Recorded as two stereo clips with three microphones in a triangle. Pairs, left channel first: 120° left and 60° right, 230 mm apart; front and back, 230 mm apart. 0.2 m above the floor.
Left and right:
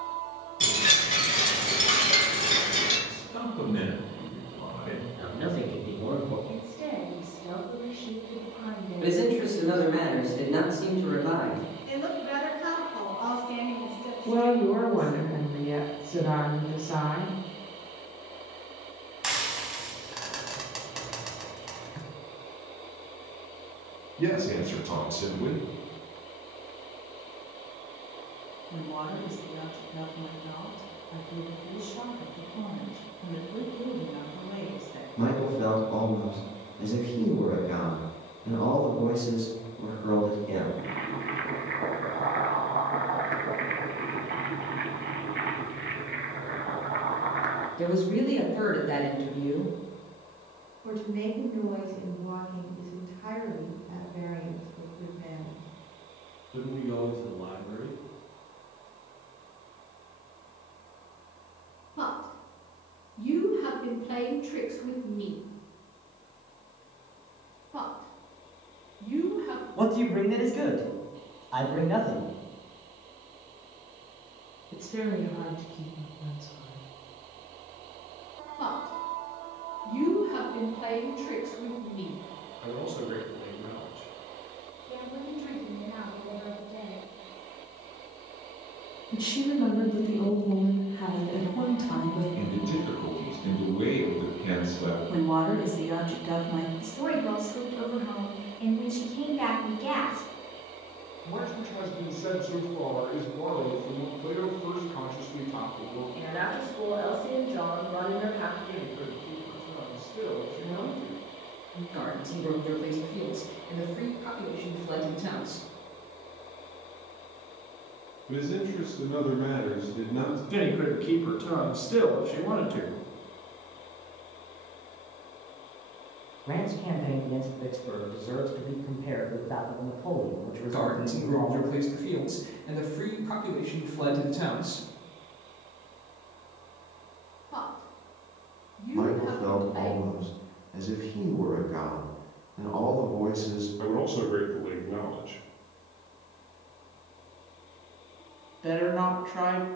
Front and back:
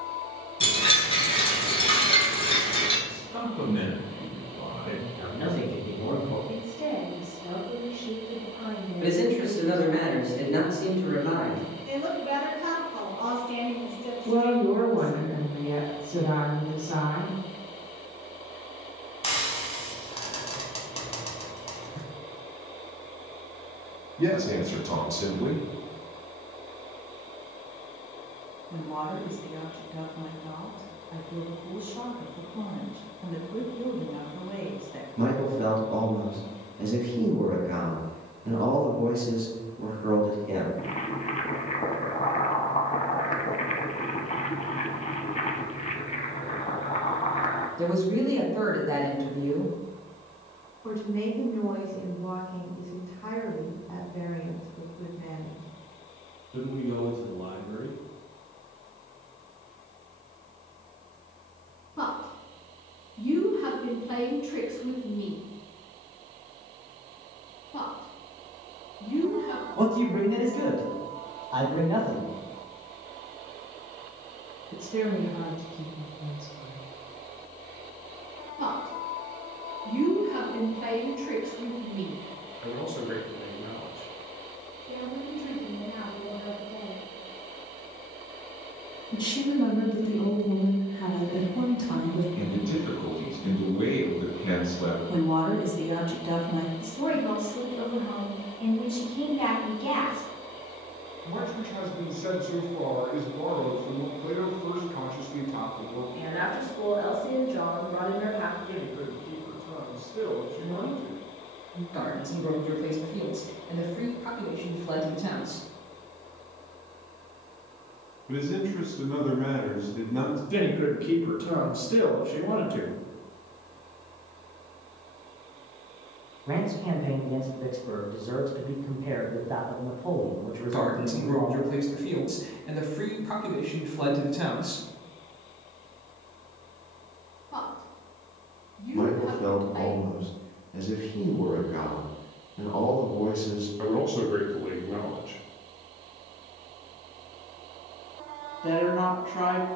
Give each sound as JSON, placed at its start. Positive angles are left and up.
{"t": 0.6, "sound": "a chime", "azimuth_deg": 60, "distance_m": 1.0}
{"t": 3.1, "sound": "a man speaking", "azimuth_deg": 120, "distance_m": 1.6}
{"t": 5.2, "sound": "a man speaking", "azimuth_deg": -35, "distance_m": 1.4}
{"t": 6.5, "sound": "a woman speaking", "azimuth_deg": 120, "distance_m": 1.7}
{"t": 9.0, "sound": "a man speaking", "azimuth_deg": -10, "distance_m": 1.9}
{"t": 11.8, "sound": "a woman speaking", "azimuth_deg": 125, "distance_m": 1.8}
{"t": 14.2, "sound": "a woman speaking", "azimuth_deg": -140, "distance_m": 1.7}
{"t": 19.2, "sound": "frying", "azimuth_deg": 25, "distance_m": 0.9}
{"t": 24.2, "sound": "a man speaking", "azimuth_deg": -125, "distance_m": 1.5}
{"t": 28.7, "sound": "a woman speaking", "azimuth_deg": 105, "distance_m": 1.5}
{"t": 35.2, "sound": "a man speaking", "azimuth_deg": 155, "distance_m": 2.0}
{"t": 40.8, "sound": "boiling", "azimuth_deg": -50, "distance_m": 0.6}
{"t": 47.8, "sound": "a woman speaking", "azimuth_deg": 115, "distance_m": 1.3}
{"t": 50.8, "sound": "a woman speaking", "azimuth_deg": -75, "distance_m": 1.9}
{"t": 56.5, "sound": "a man speaking", "azimuth_deg": -165, "distance_m": 1.3}
{"t": 62.0, "sound": "a woman speaking", "azimuth_deg": 70, "distance_m": 1.5}
{"t": 67.7, "sound": "a woman speaking", "azimuth_deg": 5, "distance_m": 1.1}
{"t": 69.8, "sound": "a man speaking", "azimuth_deg": -150, "distance_m": 1.3}
{"t": 74.7, "sound": "a woman speaking", "azimuth_deg": -155, "distance_m": 2.0}
{"t": 78.6, "sound": "a woman speaking", "azimuth_deg": 165, "distance_m": 1.5}
{"t": 82.6, "sound": "a man speaking", "azimuth_deg": 0, "distance_m": 2.0}
{"t": 84.9, "sound": "a woman speaking", "azimuth_deg": -35, "distance_m": 1.9}
{"t": 89.1, "sound": "a woman speaking", "azimuth_deg": 60, "distance_m": 1.3}
{"t": 92.3, "sound": "a man speaking", "azimuth_deg": 65, "distance_m": 2.0}
{"t": 95.1, "sound": "a woman speaking", "azimuth_deg": -135, "distance_m": 1.2}
{"t": 96.8, "sound": "a woman speaking", "azimuth_deg": 35, "distance_m": 1.4}
{"t": 101.2, "sound": "a man speaking", "azimuth_deg": 160, "distance_m": 1.3}
{"t": 106.2, "sound": "a woman speaking", "azimuth_deg": -20, "distance_m": 1.5}
{"t": 108.7, "sound": "a man speaking", "azimuth_deg": 110, "distance_m": 1.7}
{"t": 110.6, "sound": "a woman speaking", "azimuth_deg": 165, "distance_m": 1.5}
{"t": 111.9, "sound": "a man speaking", "azimuth_deg": -70, "distance_m": 1.3}
{"t": 118.3, "sound": "a man speaking", "azimuth_deg": 120, "distance_m": 1.3}
{"t": 120.5, "sound": "a man speaking", "azimuth_deg": 35, "distance_m": 1.5}
{"t": 126.5, "sound": "a man speaking", "azimuth_deg": 150, "distance_m": 1.1}
{"t": 130.7, "sound": "a man speaking", "azimuth_deg": 95, "distance_m": 1.0}
{"t": 137.5, "sound": "a woman speaking", "azimuth_deg": 60, "distance_m": 1.5}
{"t": 138.9, "sound": "a man speaking", "azimuth_deg": 5, "distance_m": 1.3}
{"t": 143.8, "sound": "a man speaking", "azimuth_deg": 125, "distance_m": 1.1}
{"t": 148.6, "sound": "a woman speaking", "azimuth_deg": 25, "distance_m": 1.3}